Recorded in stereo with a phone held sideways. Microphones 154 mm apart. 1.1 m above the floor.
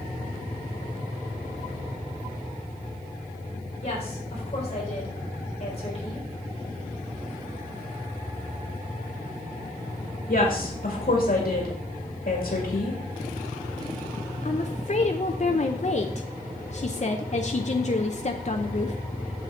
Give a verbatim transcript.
Yes, of course I did, answered he. Yes, of course I did, answered he. I'm afraid it won't bear my weight, she said as she gingerly stepped on the roof.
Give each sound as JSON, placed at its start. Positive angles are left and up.
{"t": 3.8, "sound": "a woman speaking", "side_deg": 45, "distance_m": 4.0}
{"t": 10.3, "sound": "a woman speaking", "side_deg": 75, "distance_m": 2.0}
{"t": 14.4, "sound": "a woman speaking", "side_deg": 50, "distance_m": 0.6}